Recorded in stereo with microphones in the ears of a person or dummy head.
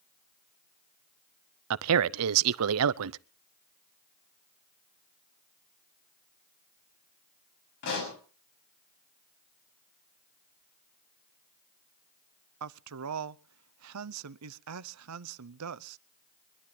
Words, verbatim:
A parrot is equally eloquent. After all, handsome is as handsome does.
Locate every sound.
1.7 s a man speaking: 80° right, 0.6 m
7.8 s a pop: 55° left (ahead or behind), 6 m
12.6 s a man speaking: 90° right, 0.8 m